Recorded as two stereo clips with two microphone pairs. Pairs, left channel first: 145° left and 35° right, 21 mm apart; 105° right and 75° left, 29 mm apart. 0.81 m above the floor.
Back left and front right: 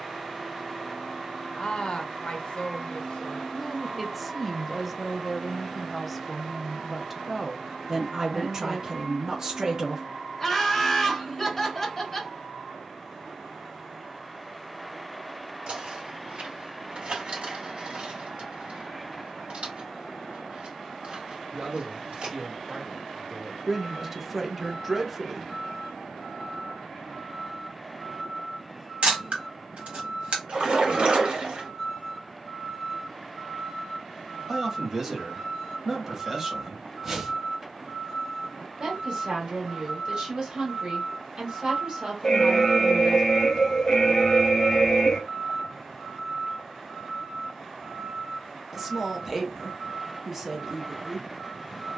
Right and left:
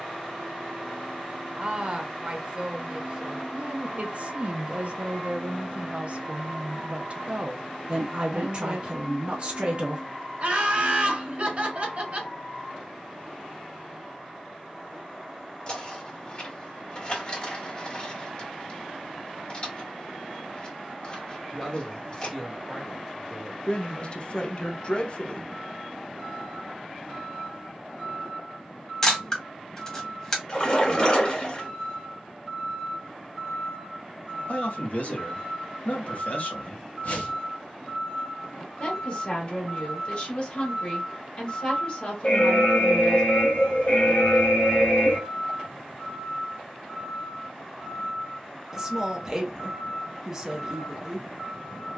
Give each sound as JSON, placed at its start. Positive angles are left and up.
{"t": 1.5, "sound": "a woman speaking", "azimuth_deg": 125, "distance_m": 0.7}
{"t": 3.5, "sound": "a woman speaking", "azimuth_deg": 60, "distance_m": 0.5}
{"t": 7.9, "sound": "a woman speaking", "azimuth_deg": 25, "distance_m": 0.7}
{"t": 10.4, "sound": "laughter", "azimuth_deg": 75, "distance_m": 1.0}
{"t": 15.7, "sound": "knocking", "azimuth_deg": -55, "distance_m": 1.6}
{"t": 21.5, "sound": "a man speaking", "azimuth_deg": -20, "distance_m": 1.4}
{"t": 23.7, "sound": "a man speaking", "azimuth_deg": -110, "distance_m": 0.6}
{"t": 29.0, "sound": "a camera shutter", "azimuth_deg": -35, "distance_m": 1.4}
{"t": 30.5, "sound": "a splash", "azimuth_deg": -45, "distance_m": 1.6}
{"t": 34.5, "sound": "a man speaking", "azimuth_deg": -100, "distance_m": 1.2}
{"t": 37.0, "sound": "a whoosh", "azimuth_deg": -100, "distance_m": 1.3}
{"t": 38.8, "sound": "a woman speaking", "azimuth_deg": -70, "distance_m": 1.8}
{"t": 42.2, "sound": "an alarm", "azimuth_deg": -150, "distance_m": 0.6}
{"t": 48.7, "sound": "a woman speaking", "azimuth_deg": 20, "distance_m": 0.7}